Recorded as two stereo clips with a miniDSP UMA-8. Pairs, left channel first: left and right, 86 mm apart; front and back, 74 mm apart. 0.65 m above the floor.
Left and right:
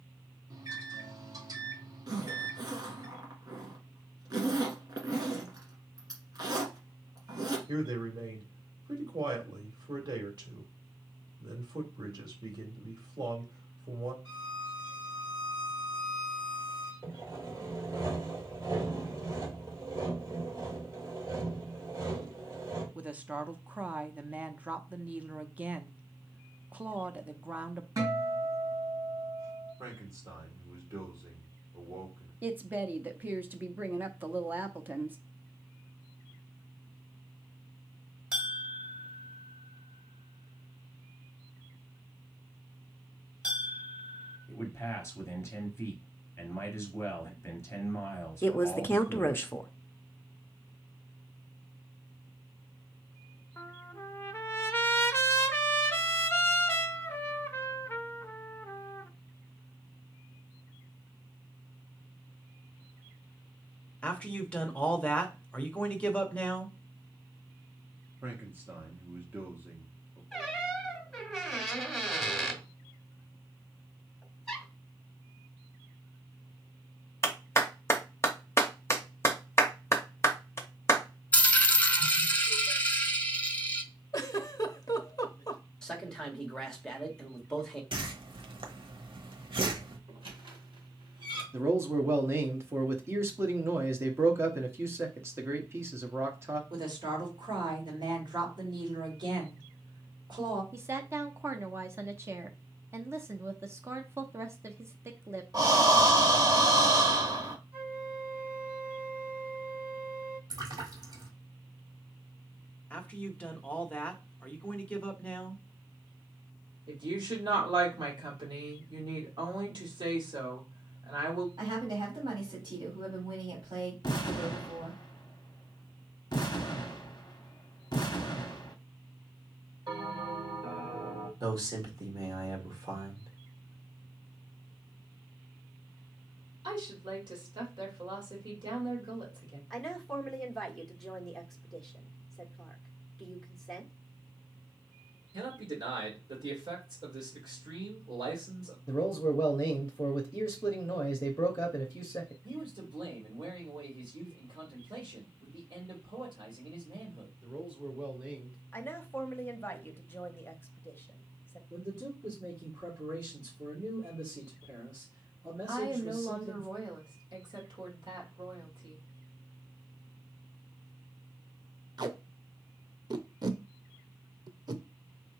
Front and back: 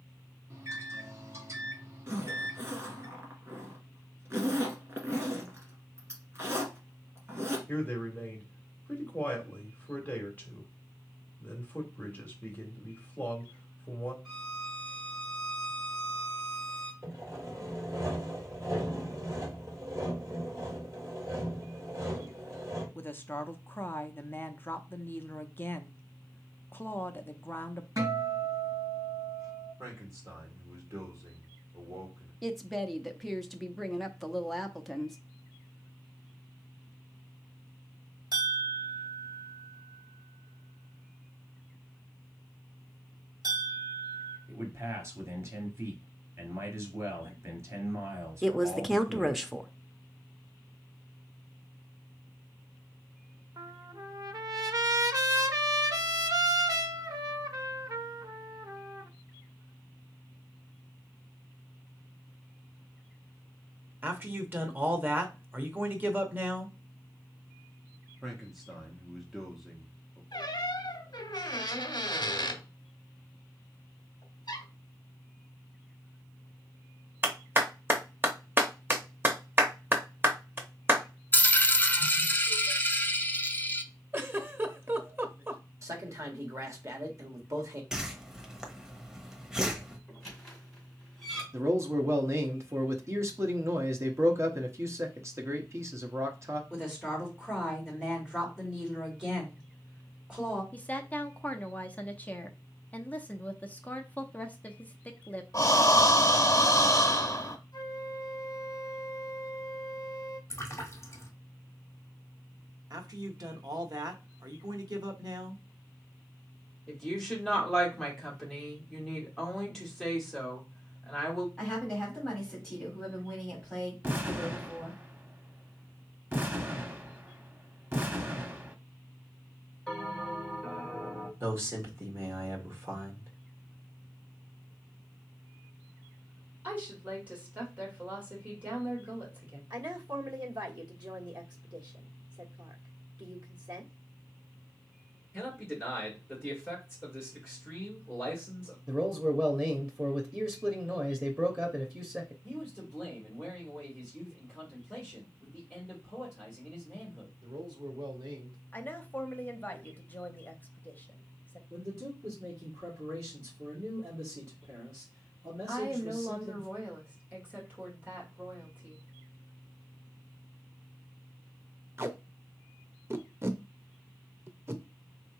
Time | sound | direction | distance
0.5 | a microwave | 130° right | 1.1 m
2.1 | a zipper | 130° right | 1.5 m
7.7 | a man speaking | 65° right | 1.5 m
14.2 | a violin | 80° right | 1.8 m
17.0 | sawing | 130° right | 2.5 m
22.9 | a woman speaking | 30° right | 0.6 m
28.0 | a guitar | 140° right | 3 m
29.8 | a man speaking | 135° right | 2.5 m
32.4 | a woman speaking | 85° right | 0.6 m
38.3 | a bell | 170° right | 1.5 m
44.5 | a man speaking | 140° left | 1.8 m
48.4 | a woman speaking | 95° left | 0.5 m
53.6 | a trumpet | 150° left | 0.6 m
64.0 | a man speaking | 150° left | 1.0 m
68.2 | a man speaking | 95° right | 1.0 m
70.3 | a squeak | straight ahead | 1.1 m
77.2 | a clap | 135° left | 0.8 m
81.3 | a dropped coin | 35° left | 0.6 m
84.1 | a giggle | 125° left | 0.7 m
85.8 | a man speaking | 170° left | 1.4 m
87.9 | a whoosh | 95° right | 0.9 m
90.1 | a squeak | 85° right | 1.9 m
91.5 | a man speaking | 140° right | 1.0 m
96.7 | a woman speaking | 100° right | 2.5 m
100.7 | a woman speaking | 55° right | 0.7 m
105.5 | breathing | 45° right | 0.9 m
107.7 | a flute | 20° right | 0.9 m
110.5 | a splash | 55° right | 1.4 m
112.9 | a man speaking | 160° left | 1.0 m
116.9 | a woman speaking | 85° right | 1.7 m
121.6 | a woman speaking | 80° right | 2 m
124.0 | an explosion | 120° left | 0.8 m
129.9 | a bell | 85° right | 1.8 m
131.4 | a man speaking | 130° right | 1.8 m
136.6 | a woman speaking | 115° right | 2.5 m
139.7 | a woman speaking | 175° left | 1.4 m
145.3 | a man speaking | 95° right | 2 m
148.9 | a man speaking | 120° left | 0.7 m
152.4 | a man speaking | 95° right | 2.5 m
157.4 | a man speaking | 165° right | 1.6 m
158.7 | a woman speaking | 45° left | 0.7 m
161.7 | a man speaking | 135° right | 2 m
165.7 | a woman speaking | 115° right | 2 m
172.0 | tape being pulled | 125° right | 0.6 m